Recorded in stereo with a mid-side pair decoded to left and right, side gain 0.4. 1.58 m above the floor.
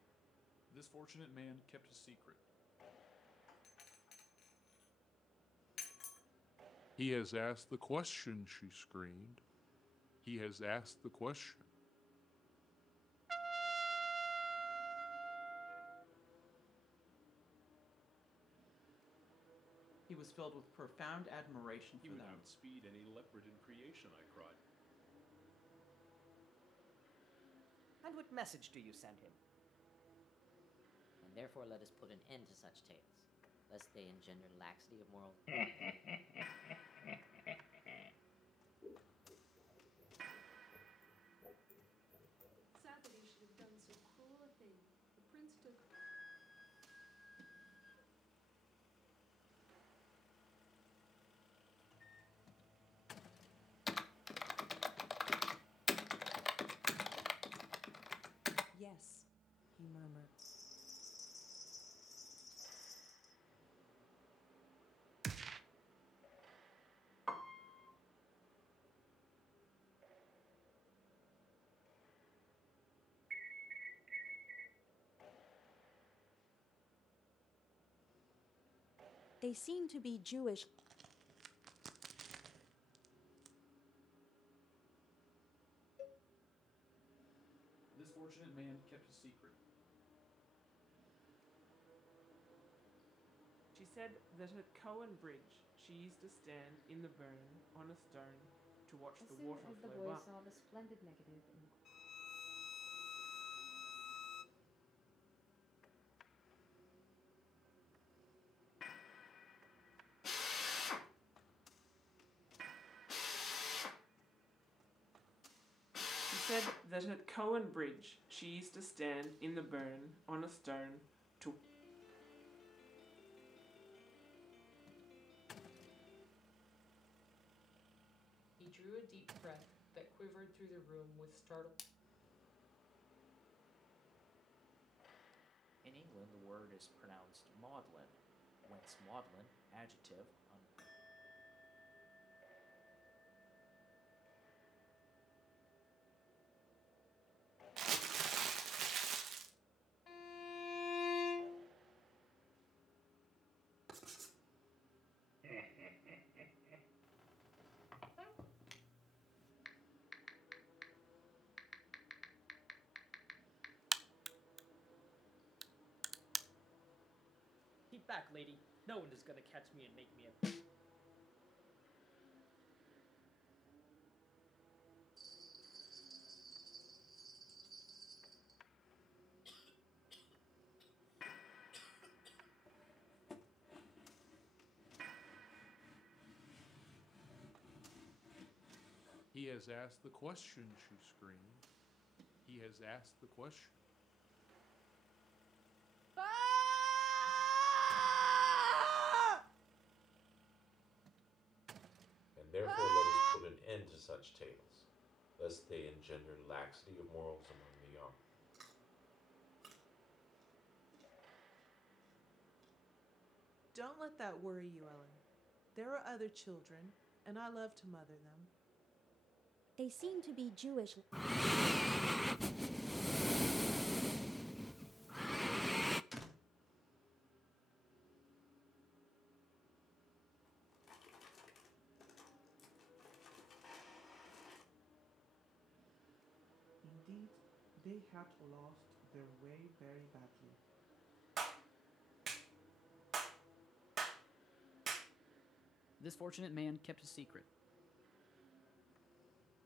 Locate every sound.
0.7 s a man speaking: 45° left, 1.7 m
3.5 s a doorbell: 65° left, 3 m
7.0 s a man speaking: 25° left, 0.6 m
13.3 s a trumpet: 30° right, 0.8 m
20.1 s a woman speaking: 55° left, 2.0 m
22.0 s a man speaking: 25° right, 2 m
28.0 s a man speaking: 65° right, 1.2 m
31.2 s a man speaking: 35° left, 1.7 m
35.5 s laughter: 60° left, 1.7 m
38.8 s scissors: 20° left, 2.5 m
42.8 s a woman speaking: 55° right, 4.5 m
45.9 s a flute: 5° left, 3 m
51.8 s a microwave: 30° left, 5 m
53.9 s typing on a keyboard: 30° left, 1.0 m
58.7 s a woman speaking: 60° left, 1.3 m
60.4 s a bell: 35° left, 6 m
65.2 s a gunshot: 45° right, 1.0 m
67.3 s a piano: 10° right, 2.5 m
73.3 s an alarm: 45° right, 3.5 m
79.4 s a woman speaking: 40° left, 0.6 m
80.8 s a crack: 55° right, 0.9 m
86.0 s a cowbell: 65° left, 1.7 m
87.9 s a man speaking: 30° left, 3.5 m
93.8 s a woman speaking: 30° right, 1.3 m
99.2 s a woman speaking: 10° left, 1.8 m
101.8 s a violin: 70° left, 0.7 m
110.2 s a drill: 55° left, 3 m
116.3 s a woman speaking: 15° right, 3 m
121.6 s a piano: 40° left, 6 m
128.6 s a woman speaking: 50° left, 5.5 m
131.8 s a splash: 55° left, 1.7 m
135.8 s a man speaking: 15° right, 2.5 m
140.8 s a bell: 25° left, 4.5 m
147.8 s crumpling: 70° right, 2 m
150.1 s a violin: 55° left, 5.5 m
153.9 s writing: 40° right, 4 m
155.4 s laughter: 55° right, 3.5 m
157.0 s a squeak: 10° left, 2.5 m
159.7 s typing on a keyboard: 15° left, 1.8 m
163.9 s a crack: 35° right, 0.7 m
167.9 s a man speaking: 25° right, 2 m
170.4 s a snare drum: 35° left, 1.2 m
175.2 s a bell: 40° right, 3.5 m
179.4 s a cough: 40° left, 6 m
182.7 s cutlery clinking: 30° left, 2 m
189.3 s a man speaking: 35° left, 1.3 m
196.2 s a shout: 65° right, 0.5 m
202.4 s a man speaking: 40° left, 6 m
208.5 s chewing: 45° right, 4 m
213.8 s a woman speaking: 20° right, 1.6 m
219.8 s a woman speaking: 60° right, 0.6 m
221.1 s breathing: straight ahead, 0.6 m
226.1 s a door slam: 5° left, 3 m
230.4 s a drawer: 55° left, 3 m
233.6 s a drawer: 30° left, 5.5 m
236.8 s a man speaking: 65° right, 1.8 m
241.4 s a clap: 55° right, 3.5 m
246.0 s a man speaking: 45° left, 0.6 m